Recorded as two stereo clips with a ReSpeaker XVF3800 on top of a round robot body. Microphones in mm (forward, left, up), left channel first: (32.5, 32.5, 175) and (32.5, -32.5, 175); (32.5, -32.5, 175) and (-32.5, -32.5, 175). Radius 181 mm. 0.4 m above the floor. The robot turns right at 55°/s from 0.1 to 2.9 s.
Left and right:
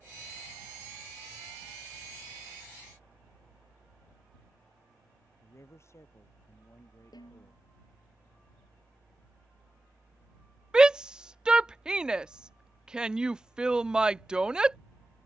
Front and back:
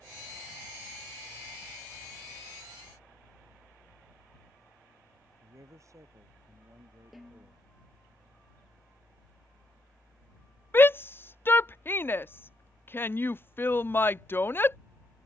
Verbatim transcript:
The river circled in one great pool. Mister Penis, can you fill my donut?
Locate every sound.
5.4 s a man speaking: 140° left
7.1 s a snare drum: 95° left
10.7 s a shout: 20° right